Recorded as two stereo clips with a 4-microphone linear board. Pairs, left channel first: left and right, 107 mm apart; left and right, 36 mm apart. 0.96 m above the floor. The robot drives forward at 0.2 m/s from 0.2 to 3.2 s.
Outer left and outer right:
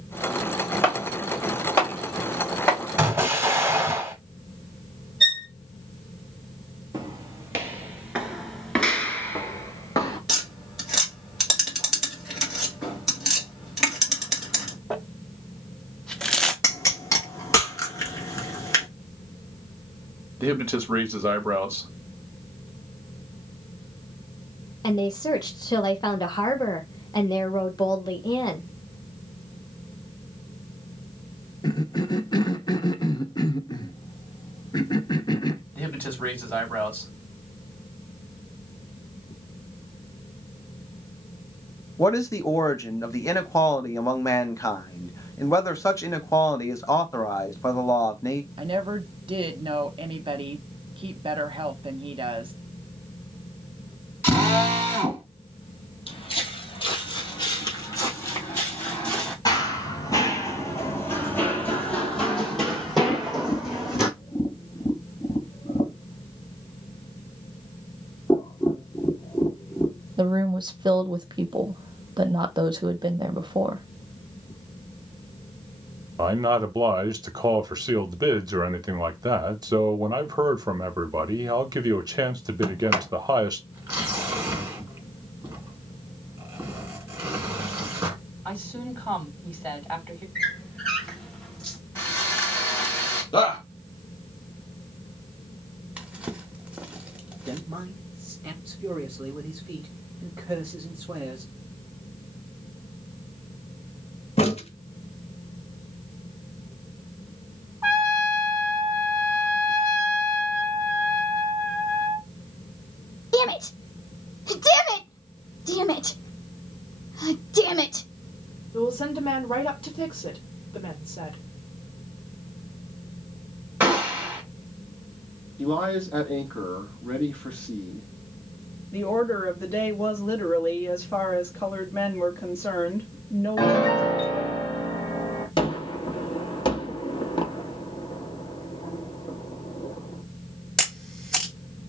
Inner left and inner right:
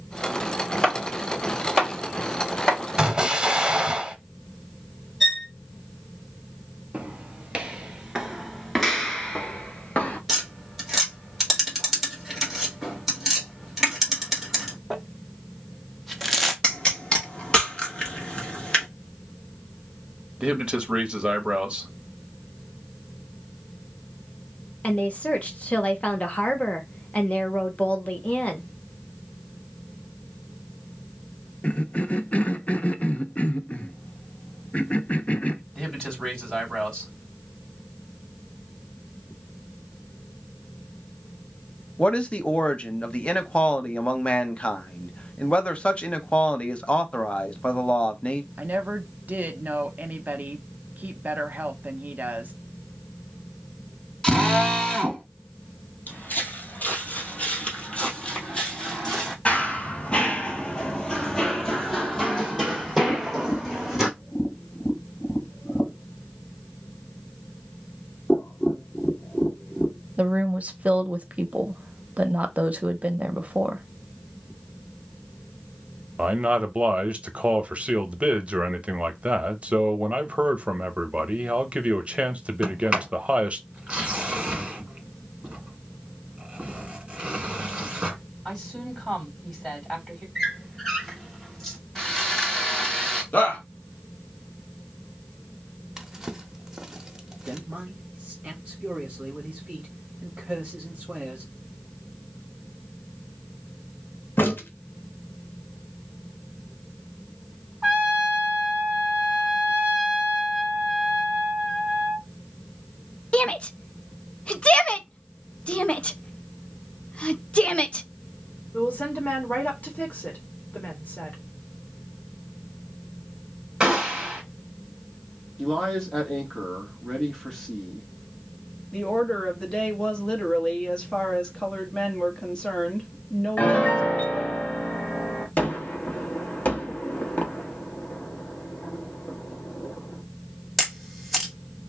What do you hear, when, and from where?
0.8 s chopping: 20° left (ahead or behind), 2 m; by 2.8 s 15° left (ahead or behind), 2.5 m
3.0 s an explosion: 20° right (ahead or behind), 0.9 m
5.2 s a violin: centre (ahead or behind), 1.8 m
6.9 s footsteps: 35° right (ahead or behind), 1.3 m; by 10.2 s 40° left (ahead or behind), 1.2 m
10.3 s tapping: 5° right (ahead or behind), 2.0 m
14.9 s crumpling: 5° left (ahead or behind), 0.6 m
16.6 s a pop: 30° left (ahead or behind), 1.1 m
20.4 s a man speaking: 25° right (ahead or behind), 1.2 m
24.8 s a woman speaking: 40° left (ahead or behind), 0.9 m
31.6 s a cough: 40° left (ahead or behind), 0.6 m
35.8 s a man speaking: 15° left (ahead or behind), 2.5 m
42.0 s a man speaking: 30° left (ahead or behind), 0.6 m
48.6 s a woman speaking: 55° right (ahead or behind), 0.7 m
54.2 s a drill: 20° left (ahead or behind), 2.5 m
56.1 s footsteps: 60° left (ahead or behind), 1.7 m; by 59.4 s 10° left (ahead or behind), 2.5 m
59.5 s running footsteps: 40° left (ahead or behind), 1.2 m; by 64.1 s 5° right (ahead or behind), 2.5 m
63.1 s tapping: 65° left (ahead or behind), 1.5 m
68.3 s tapping: 20° left (ahead or behind), 1.8 m
70.2 s a woman speaking: 45° right (ahead or behind), 0.7 m
76.2 s a man speaking: 40° right (ahead or behind), 0.6 m
82.6 s a sliding door: 25° right (ahead or behind), 1.6 m
88.5 s a woman speaking: 15° left (ahead or behind), 2.5 m
90.3 s a squeak: 5° left (ahead or behind), 1.6 m
92.0 s sawing: 20° left (ahead or behind), 2.5 m
93.3 s a shout: 50° left (ahead or behind), 1.0 m
96.0 s a drawer: 10° right (ahead or behind), 0.7 m
97.5 s a man speaking: 25° right (ahead or behind), 1.3 m
104.4 s a crack: 85° left, 0.8 m
107.8 s a trumpet: 20° right (ahead or behind), 2 m
113.3 s a shout: 35° left (ahead or behind), 0.5 m
118.7 s a woman speaking: 55° left (ahead or behind), 1.3 m
123.8 s a gunshot: 20° right (ahead or behind), 1.9 m
125.6 s a man speaking: 10° left (ahead or behind), 1.4 m
128.9 s a woman speaking: 20° left (ahead or behind), 1.4 m
133.6 s a piano: 40° left (ahead or behind), 0.9 m
135.6 s a gunshot: 50° left (ahead or behind), 1.1 m
140.8 s a camera shutter: 5° left (ahead or behind), 0.9 m